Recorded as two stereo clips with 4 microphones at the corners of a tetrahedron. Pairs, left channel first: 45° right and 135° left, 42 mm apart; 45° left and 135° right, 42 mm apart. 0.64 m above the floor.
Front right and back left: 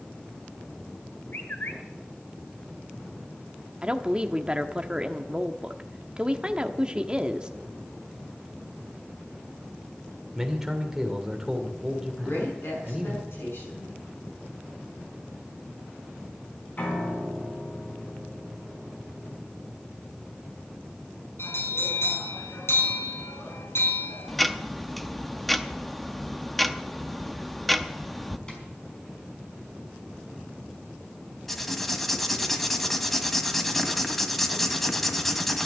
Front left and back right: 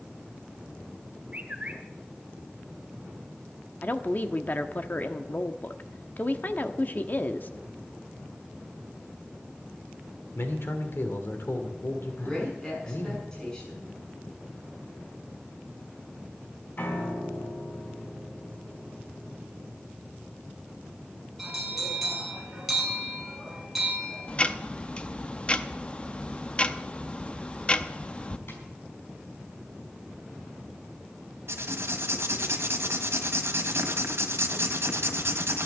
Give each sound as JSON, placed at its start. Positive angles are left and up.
{"t": 1.3, "sound": "a bird", "azimuth_deg": -80, "distance_m": 1.6}
{"t": 3.8, "sound": "a woman speaking", "azimuth_deg": 75, "distance_m": 1.0}
{"t": 10.3, "sound": "a man speaking", "azimuth_deg": 55, "distance_m": 2.5}
{"t": 12.2, "sound": "a woman speaking", "azimuth_deg": -30, "distance_m": 7.0}
{"t": 16.8, "sound": "a piano", "azimuth_deg": 0, "distance_m": 3.0}
{"t": 21.4, "sound": "a bell", "azimuth_deg": -50, "distance_m": 5.0}
{"t": 24.3, "sound": "ticking", "azimuth_deg": 40, "distance_m": 0.6}
{"t": 28.5, "sound": "tapping", "azimuth_deg": 20, "distance_m": 4.5}
{"t": 31.5, "sound": "writing", "azimuth_deg": -130, "distance_m": 1.8}